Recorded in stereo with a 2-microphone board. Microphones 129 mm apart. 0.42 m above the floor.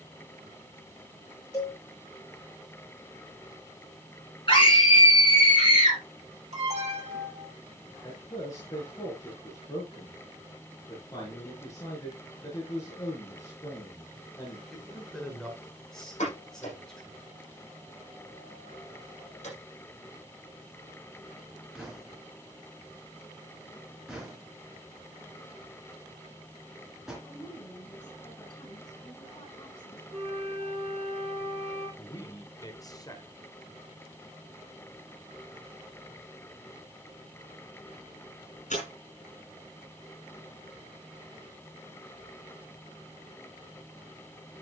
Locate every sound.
1.5 s a cowbell: 30° left (ahead or behind), 6.5 m
4.5 s a scream: 40° left (ahead or behind), 6.5 m
6.5 s an alarm: 60° right (ahead or behind), 3.5 m
8.0 s a man speaking: 30° left (ahead or behind), 5.5 m
14.7 s a man speaking: 5° left (ahead or behind), 5 m
16.2 s a pop: 60° left (ahead or behind), 8 m
21.8 s knocking: 5° right (ahead or behind), 4 m
27.2 s a woman speaking: 35° left (ahead or behind), 4 m
30.1 s a flute: 50° right (ahead or behind), 4.5 m
32.0 s a man speaking: 30° left (ahead or behind), 1.9 m
38.7 s tearing paper: 75° left (ahead or behind), 5.5 m